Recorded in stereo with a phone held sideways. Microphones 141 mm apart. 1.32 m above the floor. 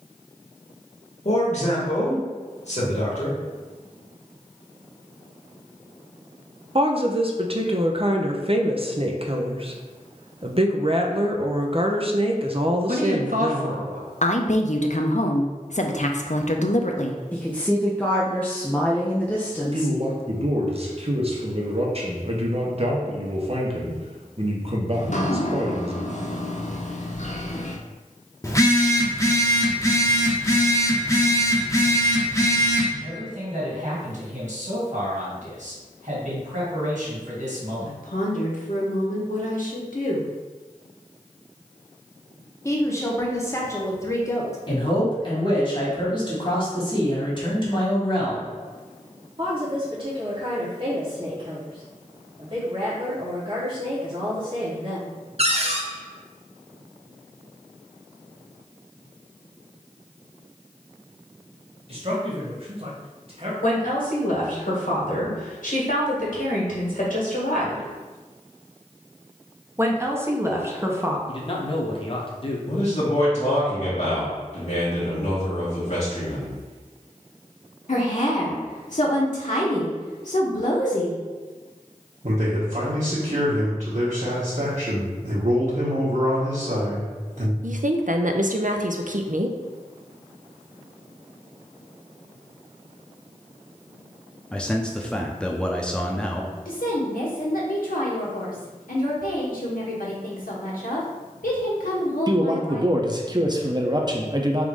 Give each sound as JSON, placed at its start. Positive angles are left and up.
{"t": 1.2, "sound": "a man speaking", "side_deg": 55, "distance_m": 1.6}
{"t": 6.8, "sound": "a woman speaking", "side_deg": -45, "distance_m": 0.6}
{"t": 12.9, "sound": "a woman speaking", "side_deg": -75, "distance_m": 1.0}
{"t": 14.2, "sound": "a woman speaking", "side_deg": 60, "distance_m": 0.5}
{"t": 17.3, "sound": "a woman speaking", "side_deg": 10, "distance_m": 0.5}
{"t": 19.7, "sound": "a man speaking", "side_deg": -45, "distance_m": 0.9}
{"t": 24.9, "sound": "dripping", "side_deg": 55, "distance_m": 0.6}
{"t": 28.4, "sound": "a phone buzzing", "side_deg": 25, "distance_m": 0.7}
{"t": 33.0, "sound": "a man speaking", "side_deg": -60, "distance_m": 1.9}
{"t": 37.9, "sound": "a woman speaking", "side_deg": 70, "distance_m": 1.0}
{"t": 42.6, "sound": "a woman speaking", "side_deg": 20, "distance_m": 1.0}
{"t": 44.7, "sound": "a man speaking", "side_deg": 35, "distance_m": 1.7}
{"t": 49.4, "sound": "a woman speaking", "side_deg": -40, "distance_m": 1.1}
{"t": 55.4, "sound": "a cupboard door", "side_deg": -45, "distance_m": 0.6}
{"t": 61.9, "sound": "a man speaking", "side_deg": -45, "distance_m": 1.5}
{"t": 63.6, "sound": "a woman speaking", "side_deg": 75, "distance_m": 1.6}
{"t": 69.8, "sound": "a woman speaking", "side_deg": -20, "distance_m": 0.8}
{"t": 71.3, "sound": "a man speaking", "side_deg": 40, "distance_m": 0.8}
{"t": 72.7, "sound": "a man speaking", "side_deg": 50, "distance_m": 1.4}
{"t": 77.9, "sound": "a woman speaking", "side_deg": 60, "distance_m": 0.9}
{"t": 82.2, "sound": "a man speaking", "side_deg": -60, "distance_m": 1.2}
{"t": 87.6, "sound": "a woman speaking", "side_deg": -65, "distance_m": 0.5}
{"t": 94.5, "sound": "a man speaking", "side_deg": 5, "distance_m": 0.5}
{"t": 96.7, "sound": "a woman speaking", "side_deg": 85, "distance_m": 1.5}
{"t": 102.3, "sound": "a man speaking", "side_deg": -30, "distance_m": 0.6}